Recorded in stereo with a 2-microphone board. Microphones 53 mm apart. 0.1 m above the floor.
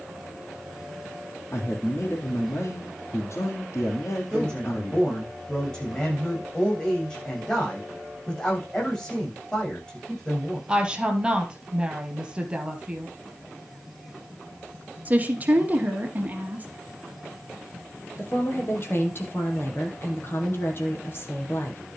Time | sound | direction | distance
1.5 | a man speaking | 60° left (ahead or behind) | 3 m
4.3 | a man speaking | 15° left (ahead or behind) | 7 m
10.7 | a woman speaking | 20° right (ahead or behind) | 2.5 m
15.1 | a woman speaking | 30° right (ahead or behind) | 2 m
18.2 | a woman speaking | 45° left (ahead or behind) | 3.5 m